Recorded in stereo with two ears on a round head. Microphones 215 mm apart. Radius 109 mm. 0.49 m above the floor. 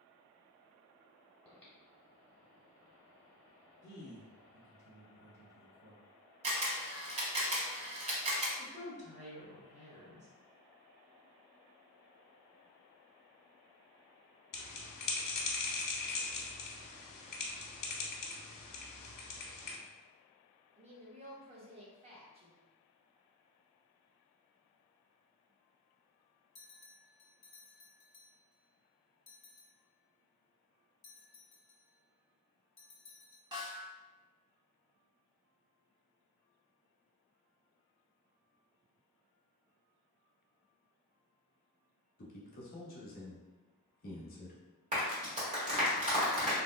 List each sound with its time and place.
1.4 s breathing: 5° left (ahead or behind), 1.3 m
3.8 s a man speaking: 15° right (ahead or behind), 1.2 m
6.4 s a camera shutter: 30° right (ahead or behind), 0.8 m
8.6 s a woman speaking: 30° right (ahead or behind), 1.0 m
14.5 s a bell: 45° left (ahead or behind), 0.8 m
20.8 s a woman speaking: 25° right (ahead or behind), 0.9 m
26.6 s a bell: 30° left (ahead or behind), 0.8 m
33.5 s a snare drum: 20° right (ahead or behind), 1.0 m
42.2 s a man speaking: 40° left (ahead or behind), 1.1 m
44.9 s a clap: 30° right (ahead or behind), 1.3 m